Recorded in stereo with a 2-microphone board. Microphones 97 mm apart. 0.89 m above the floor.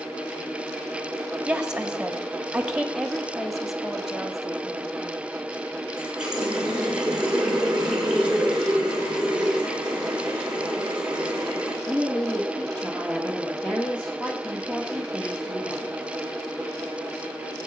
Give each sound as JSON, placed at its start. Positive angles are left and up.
{"t": 1.5, "sound": "a woman speaking", "side_deg": -10, "distance_m": 1.4}
{"t": 3.0, "sound": "a woman speaking", "side_deg": 0, "distance_m": 1.1}
{"t": 6.0, "sound": "a running tap", "side_deg": -10, "distance_m": 2.5}
{"t": 11.9, "sound": "a woman speaking", "side_deg": 10, "distance_m": 1.3}